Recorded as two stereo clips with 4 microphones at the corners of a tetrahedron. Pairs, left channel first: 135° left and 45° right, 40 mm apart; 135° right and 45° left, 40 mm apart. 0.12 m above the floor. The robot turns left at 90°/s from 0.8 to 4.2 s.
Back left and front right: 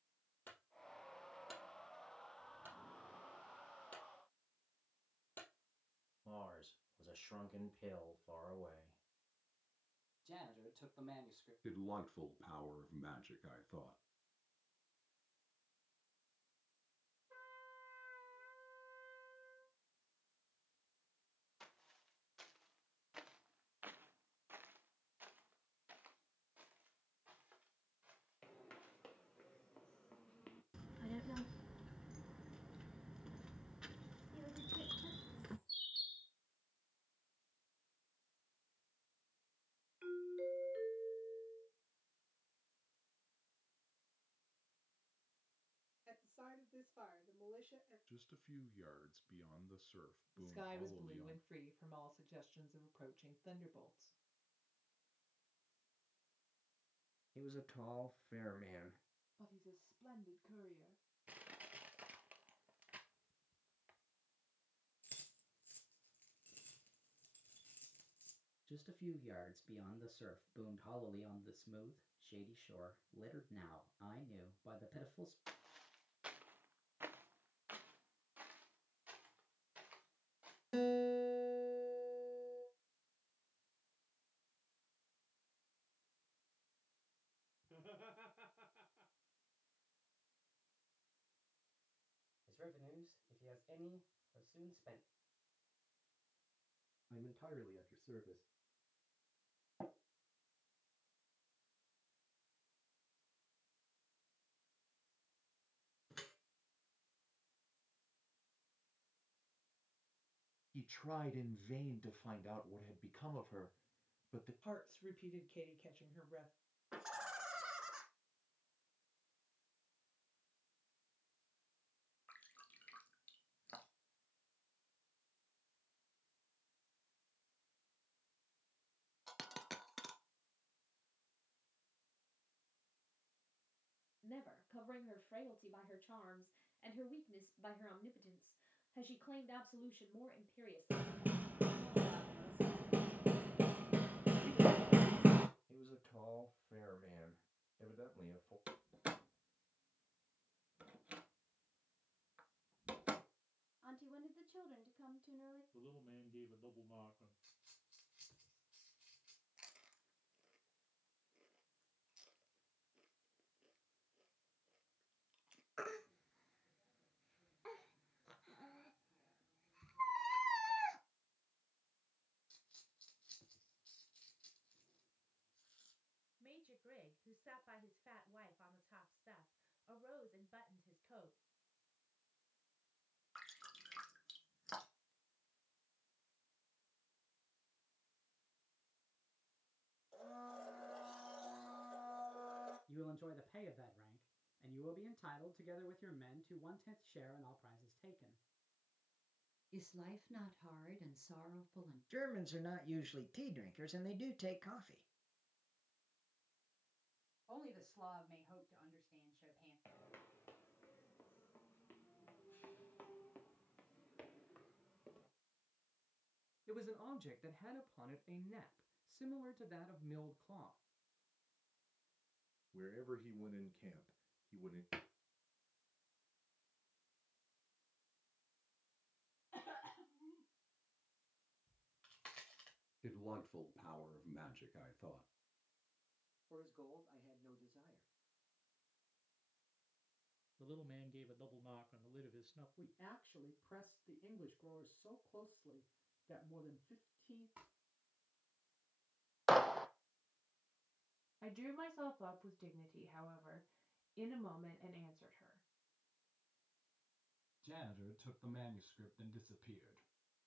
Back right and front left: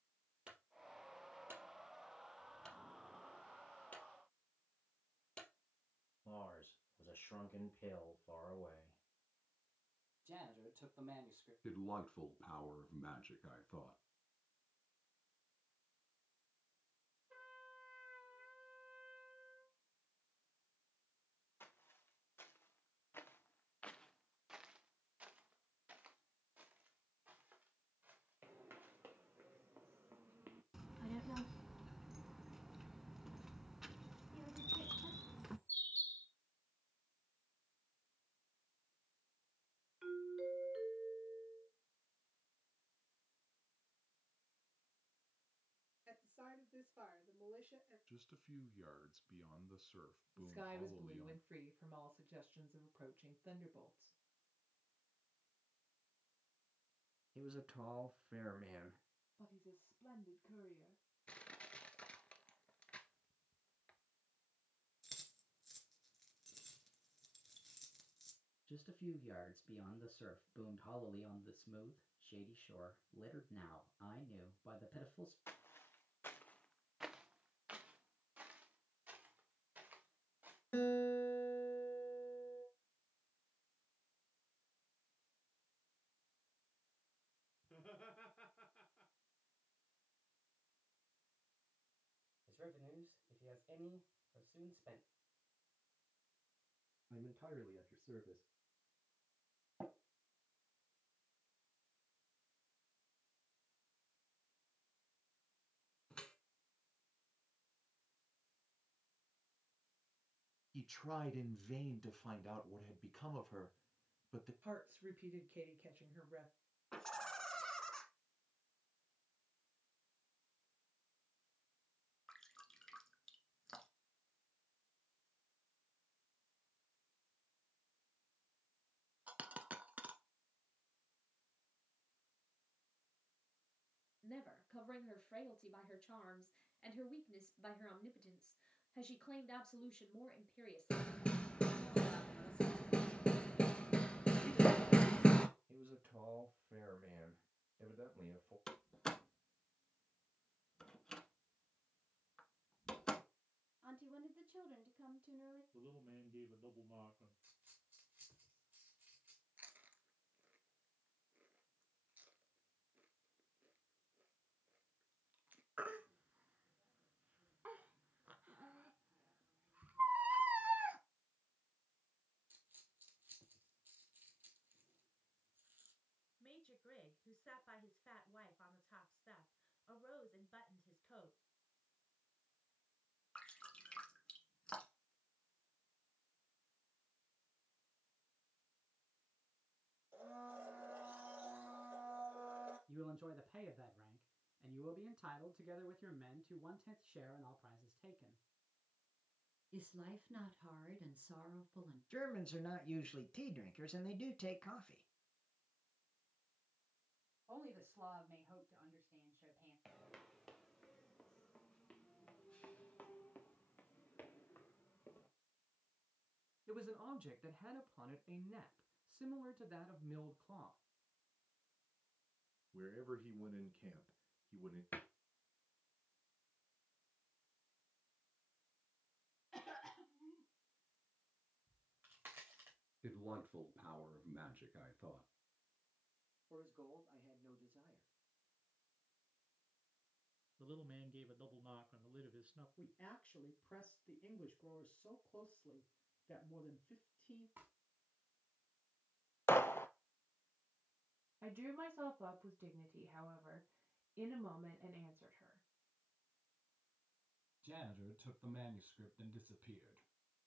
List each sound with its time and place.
0.5 s a clunk: 105° left, 3 m; by 5.5 s 160° left, 3 m
6.2 s a man speaking: 145° right, 2.5 m
10.2 s a man speaking: 35° left, 4 m
11.6 s a man speaking: 150° right, 1.4 m
17.3 s a trumpet: 20° right, 1.7 m
21.6 s footsteps: 150° right, 1.8 m; by 29.0 s 10° left, 4 m
28.4 s footsteps: 60° left, 3.5 m; by 30.6 s 75° left, 0.8 m
30.7 s a child speaking: 15° right, 0.6 m
34.6 s a bird: 150° right, 1.8 m
40.0 s a doorbell: 15° right, 2.5 m
46.1 s a woman speaking: 10° left, 3.5 m
48.1 s a man speaking: 80° left, 1.0 m
50.4 s a woman speaking: 35° left, 3 m
57.4 s a man speaking: 80° left, 1.3 m
59.4 s a woman speaking: 160° right, 2.5 m
61.3 s crushing: 85° right, 0.9 m
65.0 s keys jangling: 140° left, 1.7 m
68.7 s a man speaking: 155° right, 1.4 m
75.5 s footsteps: 140° right, 1.2 m; by 80.6 s 10° left, 4 m
80.7 s a guitar: 135° right, 2.5 m
87.6 s laughter: 80° right, 1.7 m
92.5 s a man speaking: 10° left, 4 m
97.1 s a man speaking: 70° left, 3.5 m
99.8 s tapping: 10° left, 4 m
106.1 s dripping: 145° right, 0.9 m
110.7 s a man speaking: 140° left, 1.7 m
114.6 s a woman speaking: 70° left, 2 m
116.9 s laughter: 80° right, 1.2 m
122.3 s dripping: 150° left, 1.1 m
129.3 s a dropped coin: 45° left, 0.8 m
134.2 s a woman speaking: 160° left, 3 m
140.9 s hammering: 75° right, 0.9 m
145.7 s a man speaking: 80° left, 3 m
148.7 s a door slam: 70° right, 1.2 m
153.8 s a woman speaking: 15° left, 3 m
155.7 s a man speaking: 75° left, 3 m
157.4 s a dropped coin: 20° left, 4 m
159.6 s chewing: 15° left, 0.9 m
165.8 s a baby crying: 55° left, 0.8 m
172.5 s a dropped coin: 75° left, 1.3 m
176.4 s a woman speaking: 80° right, 1.8 m
183.3 s dripping: 155° right, 1.6 m
190.1 s a blender: 40° left, 3.5 m
192.9 s a man speaking: 80° left, 1.3 m
199.7 s a woman speaking: 30° left, 1.7 m
202.1 s a man speaking: 120° right, 1.3 m
207.5 s a woman speaking: 50° left, 4.5 m
209.8 s footsteps: 135° left, 2.5 m; by 215.3 s 155° right, 2.5 m
216.7 s a man speaking: 30° left, 1.3 m
222.7 s a man speaking: 20° left, 1.7 m
224.9 s a cupboard door: 120° right, 0.8 m
229.5 s a cough: 140° left, 3 m
231.7 s a crack: 65° left, 3.5 m
233.0 s a man speaking: 60° left, 1.7 m
236.5 s a man speaking: 20° left, 3.5 m
240.6 s a man speaking: 20° left, 1.3 m
242.8 s a woman speaking: 170° left, 3.5 m
247.6 s crumpling: 10° left, 4 m
249.5 s a gunshot: 140° right, 0.6 m
251.4 s a woman speaking: 30° left, 3.5 m
257.6 s a man speaking: 5° left, 4.5 m